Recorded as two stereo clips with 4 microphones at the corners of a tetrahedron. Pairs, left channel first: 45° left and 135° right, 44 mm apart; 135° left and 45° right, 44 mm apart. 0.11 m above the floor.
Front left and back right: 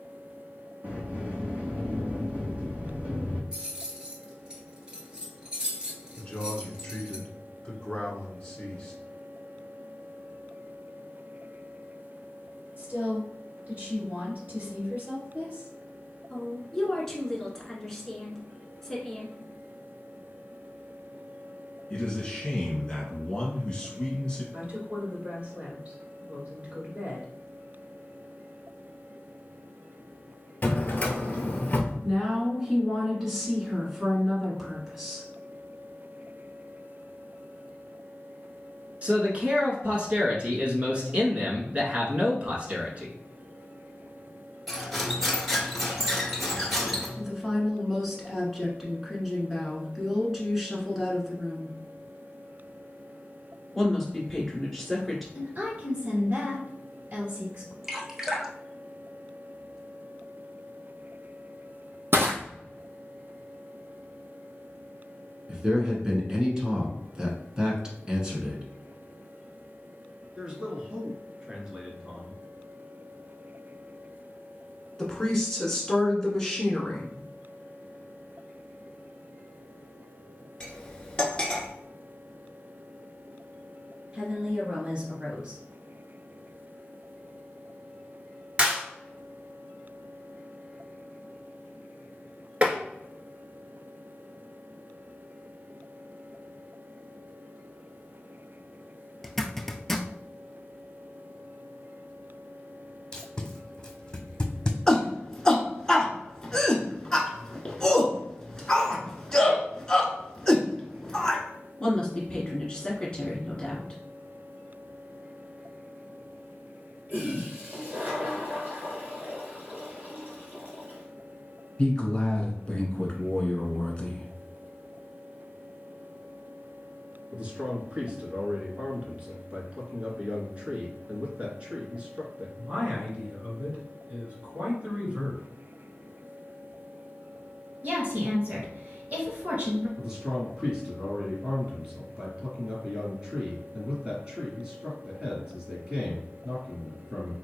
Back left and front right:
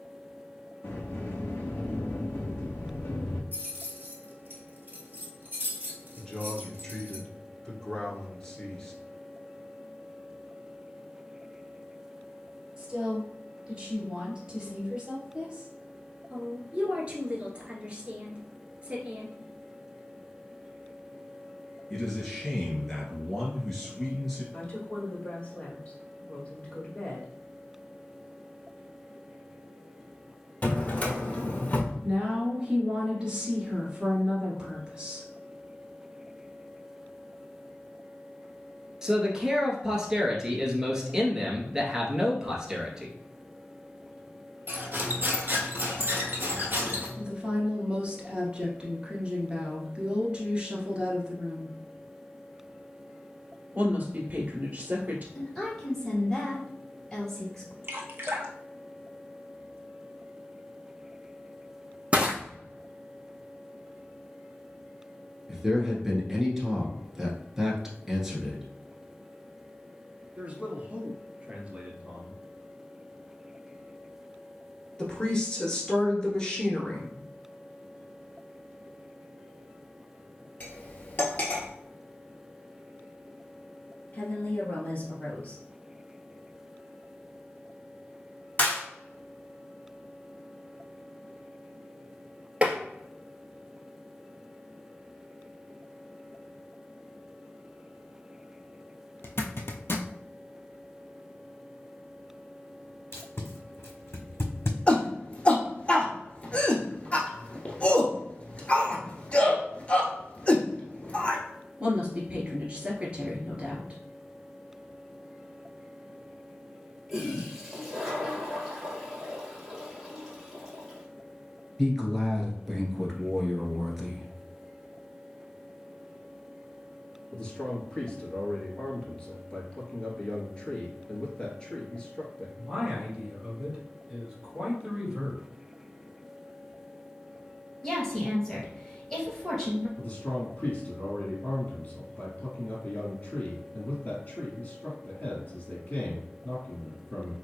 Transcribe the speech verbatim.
The jaws retreated, the growling ceased. Still, did she want to save herself this? Oh, you are too little to understand, said Anne. It is a shame that one who sweetens it. I took one of the brass lamps, rolled him to go to bed. Now he wanted to see her for another purpose. So the care of posterity is most in them that have no posterity. With a final, most abject and cringing bow, the old Jew shuffled out of the room. One must be patronage secretary. And I can send that, Elsie explained. If there had been any talk, that fact answered it. There's little hope, translated Tom. The priests have started the machinery. Heavenly aromas arose. One must be patronage secretary, no doubt. Be glad, banquet warrior worthy. The strong priest had already armed himself by plucking up a young tree, and with that tree he struck them. My idea of it is quite the reverse. Yes, he answered. If a fortune... The strong priest had already armed himself by plucking up a young tree, and with that tree he struck the heads as they came, knocking them from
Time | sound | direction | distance
0.8 | a sliding door | 170° left | 1.1 m
3.5 | keys jangling | 70° right | 1.2 m
6.2 | a man speaking | 85° left | 1.1 m
12.8 | a woman speaking | 110° right | 2 m
16.3 | a woman speaking | 25° right | 1.2 m
21.9 | a man speaking | 50° left | 1.8 m
24.5 | a woman speaking | 175° right | 2.0 m
30.6 | a drawer | 95° left | 0.9 m
32.0 | a woman speaking | 60° right | 1.7 m
39.0 | a man speaking | 110° right | 1.3 m
44.7 | cutlery clinking | 45° right | 1.4 m
47.2 | a woman speaking | 55° right | 1.3 m
53.8 | a woman speaking | 40° right | 1.5 m
55.4 | a woman speaking | 150° right | 1.8 m
57.8 | dripping | 55° right | 1.0 m
62.1 | crushing | 105° right | 1.0 m
65.5 | a man speaking | 110° right | 1.1 m
70.4 | a man speaking | 75° right | 1.4 m
75.0 | a woman speaking | 105° left | 1.4 m
80.6 | cutlery clinking | 110° left | 1.1 m
84.1 | a woman speaking | 165° left | 1.5 m
88.6 | a clap | 170° left | 2 m
92.6 | tapping | 90° right | 1.4 m
99.2 | a zipper | 130° left | 0.6 m
103.1 | tape being pulled | 115° left | 1.3 m
104.9 | a shout | 115° left | 1.2 m
111.8 | a woman speaking | 10° right | 1.8 m
117.1 | a toilet flushing | 130° right | 1.6 m
121.8 | a man speaking | 45° left | 1.1 m
127.3 | a man speaking | 175° right | 1.5 m
132.6 | a man speaking | 115° right | 1.9 m
137.8 | a woman speaking | 150° right | 1.9 m
140.0 | a man speaking | 160° left | 2 m